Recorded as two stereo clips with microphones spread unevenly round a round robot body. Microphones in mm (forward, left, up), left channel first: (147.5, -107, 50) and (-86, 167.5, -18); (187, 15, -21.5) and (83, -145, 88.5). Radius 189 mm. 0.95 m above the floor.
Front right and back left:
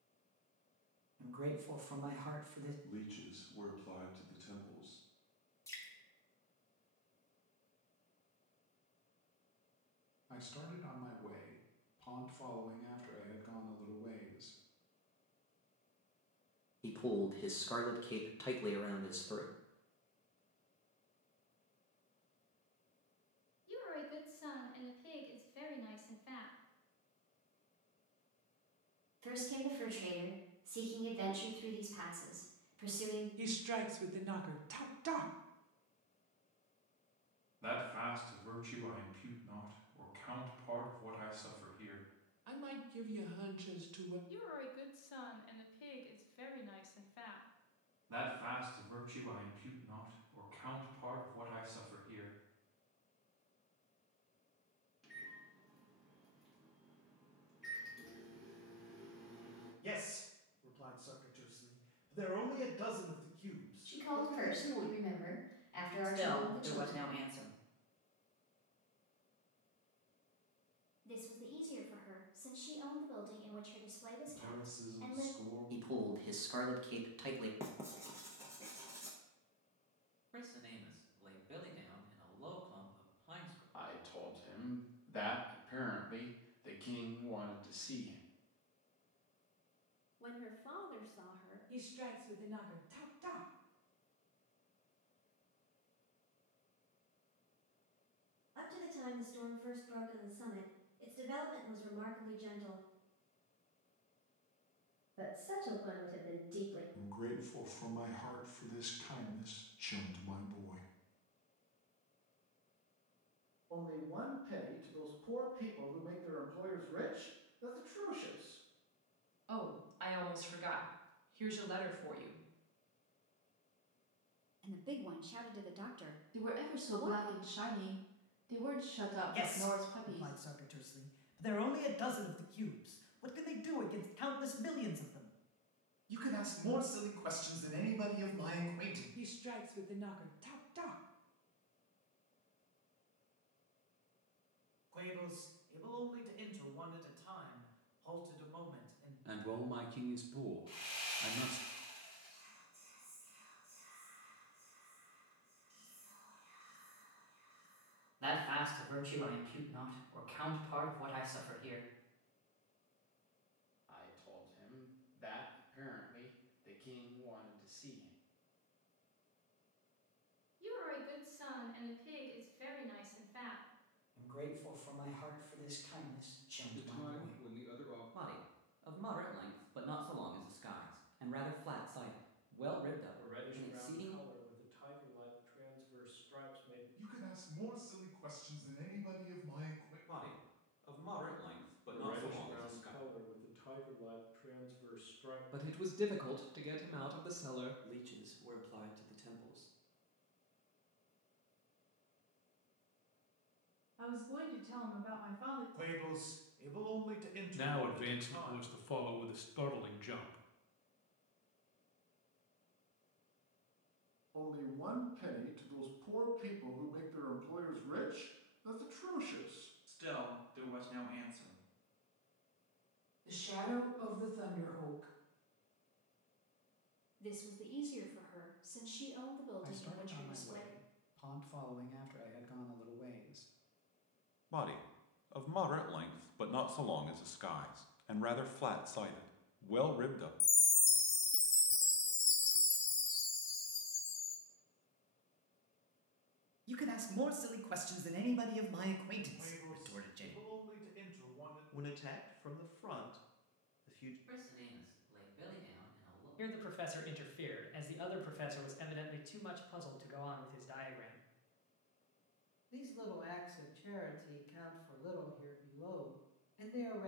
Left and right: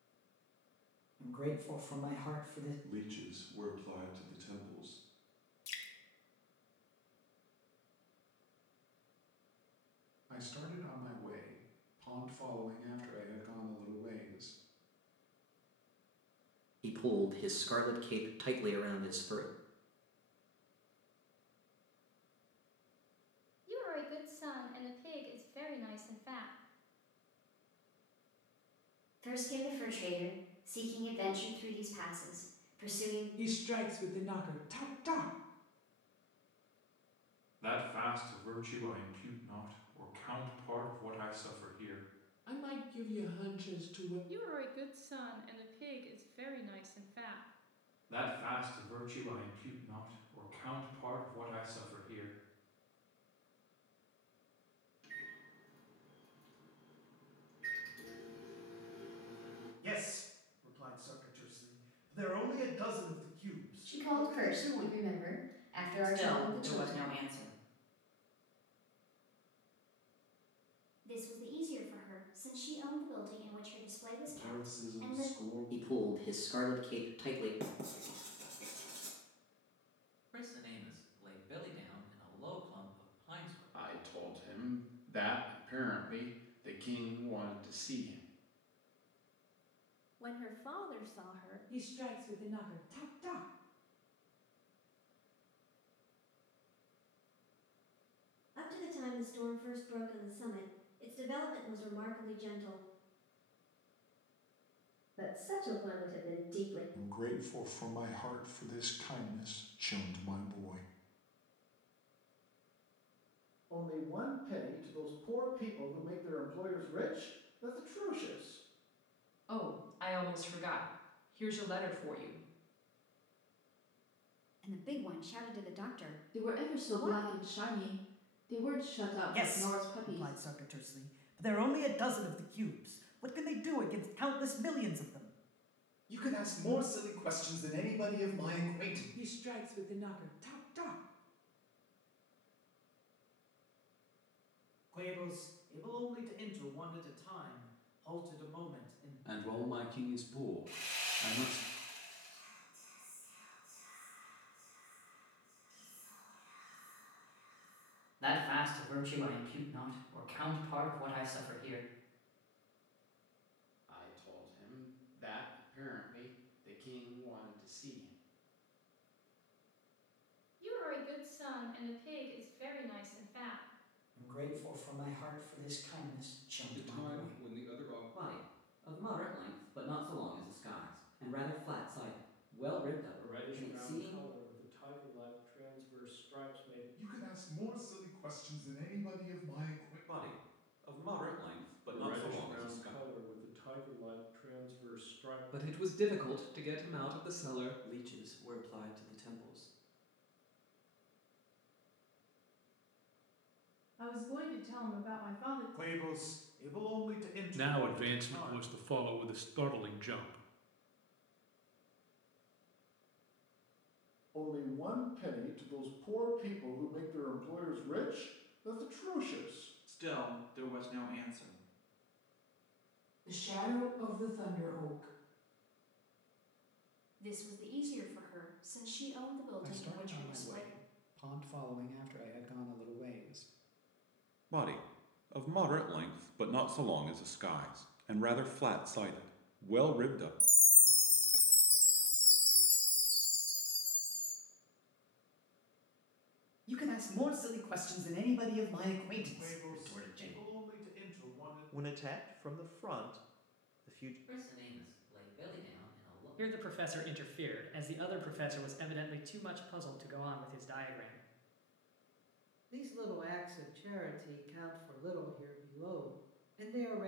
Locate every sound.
1.2 s a man speaking: 170° left, 1.2 m
2.8 s a man speaking: 125° right, 0.8 m
5.7 s dripping: 25° left, 0.6 m
10.3 s a man speaking: 130° right, 1.5 m
16.8 s a man speaking: 145° right, 0.5 m
23.7 s a woman speaking: 20° right, 1.0 m
29.2 s a woman speaking: 170° left, 1.8 m
33.4 s a woman speaking: 105° left, 0.8 m
37.6 s a man speaking: 155° right, 1.6 m
42.5 s a woman speaking: 115° left, 1.1 m
44.3 s a woman speaking: 60° right, 0.6 m
48.1 s a man speaking: straight behind, 1.7 m
55.0 s a microwave: 150° right, 0.7 m
59.8 s a man speaking: 125° right, 1.2 m
63.9 s a woman speaking: 115° right, 2 m
66.0 s a woman speaking: 140° right, 1.7 m
71.0 s a woman speaking: 140° right, 1.2 m
74.2 s a man speaking: 150° left, 1.4 m
75.7 s a man speaking: 100° left, 1.1 m
77.6 s writing: 170° right, 0.5 m
80.3 s a man speaking: 175° right, 1.2 m
83.7 s a man speaking: 95° right, 1.5 m
90.2 s a woman speaking: 25° left, 0.7 m
91.7 s a woman speaking: 145° left, 1.4 m
98.5 s a woman speaking: 175° left, 1.3 m
105.2 s a woman speaking: 170° left, 1.0 m
106.9 s a man speaking: 5° right, 1.0 m
113.7 s a man speaking: 125° left, 2.5 m
119.5 s a woman speaking: 115° left, 1.3 m
124.6 s a woman speaking: 80° left, 0.5 m
126.3 s a woman speaking: 100° left, 1.1 m
129.3 s a man speaking: 30° right, 0.9 m
136.1 s a man speaking: 120° left, 1.8 m
139.2 s a woman speaking: 175° right, 0.6 m
144.9 s a man speaking: 135° left, 1.6 m
149.2 s a man speaking: 85° left, 0.6 m
150.7 s sawing: 120° right, 0.7 m
152.3 s whispering: 155° right, 1.6 m
158.2 s a man speaking: 175° left, 2 m
163.9 s a man speaking: 105° right, 2.5 m
170.6 s a woman speaking: 160° right, 2.5 m
174.2 s a man speaking: 135° right, 2.5 m
176.7 s a man speaking: 100° right, 1.8 m
178.1 s a man speaking: 135° left, 0.6 m
183.2 s a man speaking: straight behind, 1.6 m
187.0 s a man speaking: 160° left, 1.3 m
190.1 s a man speaking: 115° right, 1.5 m
191.9 s a man speaking: 90° right, 0.8 m
195.5 s a man speaking: 165° left, 0.6 m
197.8 s a man speaking: 95° left, 0.8 m
204.0 s a woman speaking: 160° left, 1.4 m
205.7 s a man speaking: 85° left, 1.0 m
207.5 s a man speaking: 90° right, 0.5 m
214.3 s a man speaking: 105° left, 1.4 m
219.9 s a woman speaking: 175° right, 1.2 m
223.2 s a woman speaking: 175° left, 2.5 m
227.2 s a woman speaking: 125° right, 1.1 m
229.6 s a man speaking: 60° right, 0.9 m
234.5 s a man speaking: 60° right, 0.5 m
240.4 s a chime: 40° right, 0.9 m
246.7 s a man speaking: 115° left, 0.5 m
249.3 s a man speaking: 140° right, 1.8 m
251.7 s a man speaking: 20° right, 0.5 m
254.3 s a man speaking: 160° left, 1.9 m
256.4 s a man speaking: 90° right, 0.7 m
262.7 s a man speaking: 90° right, 0.9 m